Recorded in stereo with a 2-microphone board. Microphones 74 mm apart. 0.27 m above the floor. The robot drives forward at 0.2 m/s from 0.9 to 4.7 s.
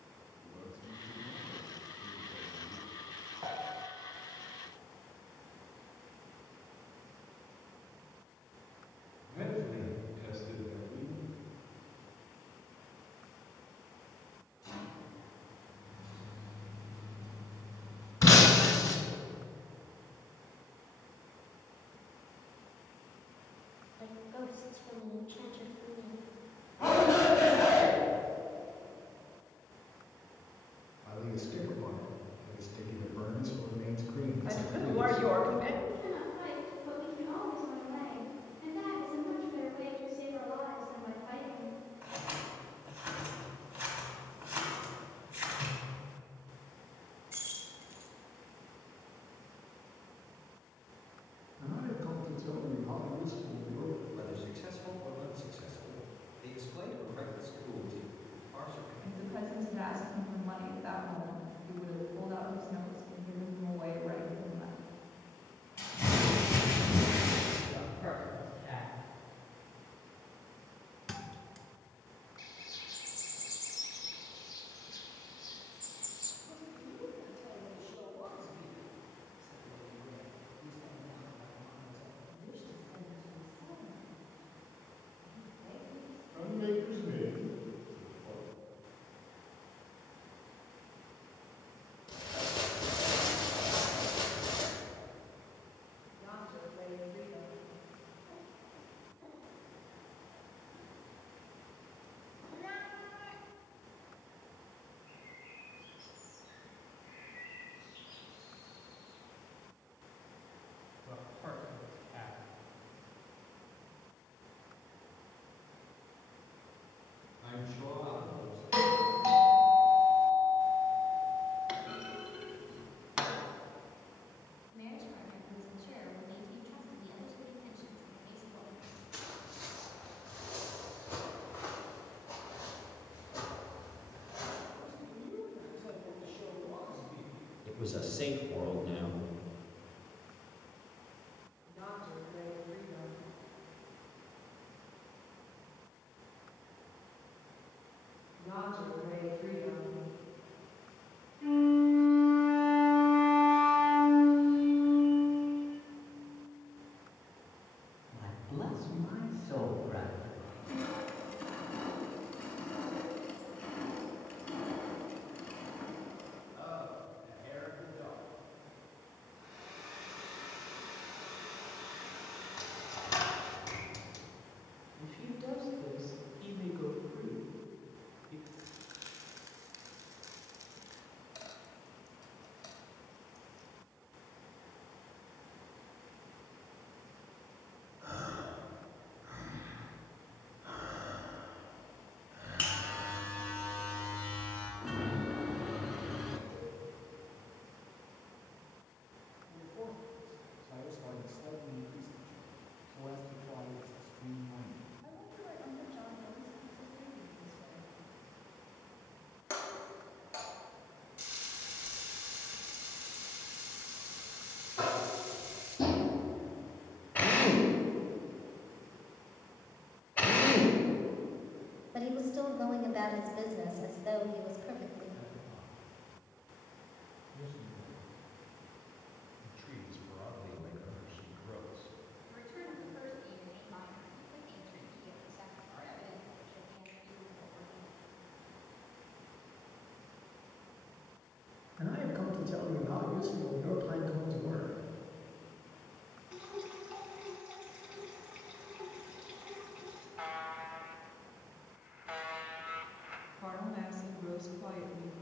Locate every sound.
0.4 s a man speaking: 15° right (ahead or behind), 0.9 m; by 2.9 s 20° right (ahead or behind), 0.9 m
3.4 s a piano: 70° right (ahead or behind), 1.1 m
9.3 s a man speaking: 5° right (ahead or behind), 2 m
14.6 s a rattle: 55° left (ahead or behind), 1.8 m
18.2 s breaking glass: 50° left (ahead or behind), 0.9 m
24.0 s a woman speaking: 25° left (ahead or behind), 1.0 m
26.8 s a shout: 45° left (ahead or behind), 2.0 m
31.1 s a man speaking: 50° left (ahead or behind), 1.8 m
34.5 s a man speaking: 10° right (ahead or behind), 1.0 m
35.8 s a woman speaking: 60° left (ahead or behind), 2.5 m
42.0 s scissors: 20° right (ahead or behind), 1.3 m
47.3 s keys jangling: 35° right (ahead or behind), 0.7 m
51.6 s a man speaking: 35° right (ahead or behind), 1.6 m
54.0 s a man speaking: 5° left (ahead or behind), 2.0 m
59.0 s a woman speaking: 15° right (ahead or behind), 1.8 m
65.8 s crumpling: 40° left (ahead or behind), 2.5 m
67.7 s a man speaking: 30° left (ahead or behind), 2.0 m
71.1 s a thud: 5° left (ahead or behind), 0.6 m
72.4 s a bird: 55° left (ahead or behind), 0.6 m
76.4 s a man speaking: 45° left (ahead or behind), 2 m
82.2 s a woman speaking: 30° right (ahead or behind), 2 m
86.3 s a man speaking: 30° right (ahead or behind), 1.8 m
92.1 s tearing paper: 80° left, 1.4 m
96.1 s a woman speaking: 20° left (ahead or behind), 1.0 m
98.2 s a cat meowing: 20° left (ahead or behind), 0.8 m
105.1 s a bird: 55° left (ahead or behind), 2.5 m
111.1 s a man speaking: 10° left (ahead or behind), 1.2 m
117.4 s a man speaking: 50° left (ahead or behind), 2 m
118.7 s a doorbell: 30° right (ahead or behind), 1.9 m
121.7 s a clunk: 10° right (ahead or behind), 0.8 m
124.7 s a woman speaking: 45° left (ahead or behind), 1.4 m
128.8 s footsteps: 10° right (ahead or behind), 2.5 m; by 134.6 s 60° left (ahead or behind), 3.5 m
134.7 s a man speaking: 20° left (ahead or behind), 1.4 m
137.7 s a man speaking: 10° left (ahead or behind), 1.0 m
141.7 s a woman speaking: 15° left (ahead or behind), 1.2 m
148.4 s a woman speaking: 45° left (ahead or behind), 1.8 m
151.4 s a flute: 20° left (ahead or behind), 0.8 m
158.1 s a man speaking: 40° left (ahead or behind), 2 m
160.4 s crushing: 25° left (ahead or behind), 0.9 m
166.5 s a man speaking: 50° left (ahead or behind), 2.5 m
169.3 s a hair dryer: 5° right (ahead or behind), 1.4 m
172.6 s a dropped coin: 60° left (ahead or behind), 0.8 m
175.0 s a woman speaking: 10° left (ahead or behind), 1.2 m
178.5 s a crack: 45° right (ahead or behind), 0.6 m
181.1 s a dropped coin: 60° left (ahead or behind), 0.5 m
188.0 s a gasp: 30° right (ahead or behind), 1.1 m
192.6 s a buzzer: 20° left (ahead or behind), 1.2 m
194.8 s a chime: 5° right (ahead or behind), 0.6 m
196.5 s a cowbell: 35° left (ahead or behind), 1.5 m
199.5 s a man speaking: 25° left (ahead or behind), 1.3 m
205.0 s a woman speaking: 25° left (ahead or behind), 1.5 m
209.5 s breaking glass: 35° left (ahead or behind), 1.6 m
211.2 s frying: 20° right (ahead or behind), 0.9 m
214.8 s tapping: 75° left (ahead or behind), 2.5 m
217.2 s a drill: 25° left (ahead or behind), 0.7 m
221.9 s a woman speaking: 15° right (ahead or behind), 0.9 m
225.2 s a man speaking: 45° left (ahead or behind), 1.6 m
229.4 s a man speaking: 20° left (ahead or behind), 1.1 m
232.3 s a woman speaking: 15° left (ahead or behind), 1.6 m
236.8 s a finger snap: 15° right (ahead or behind), 2 m
241.8 s a man speaking: 15° right (ahead or behind), 1.4 m
246.3 s dripping: 15° right (ahead or behind), 0.7 m
250.2 s a buzzer: 15° right (ahead or behind), 0.5 m
253.4 s a woman speaking: 10° left (ahead or behind), 1.0 m